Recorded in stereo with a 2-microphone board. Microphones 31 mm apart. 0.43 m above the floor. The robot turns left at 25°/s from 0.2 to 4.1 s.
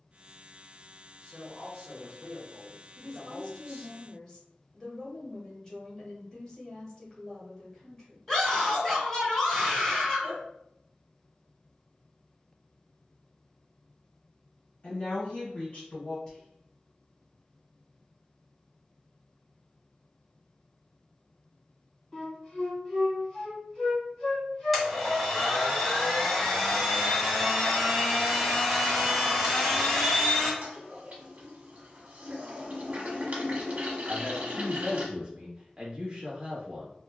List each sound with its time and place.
1.2 s a man speaking: 25° right (ahead or behind), 1.6 m
3.0 s a woman speaking: 45° left (ahead or behind), 1.3 m; by 8.2 s 25° left (ahead or behind), 1.3 m
8.3 s a scream: 20° left (ahead or behind), 1.7 m
14.8 s a woman speaking: 40° left (ahead or behind), 1.6 m
16.3 s whispering: 25° left (ahead or behind), 1.9 m
22.1 s a flute: 25° left (ahead or behind), 1.8 m
24.7 s a blender: centre (ahead or behind), 1.2 m
30.6 s a toilet flushing: 50° right (ahead or behind), 0.8 m
34.0 s a man speaking: 20° right (ahead or behind), 0.7 m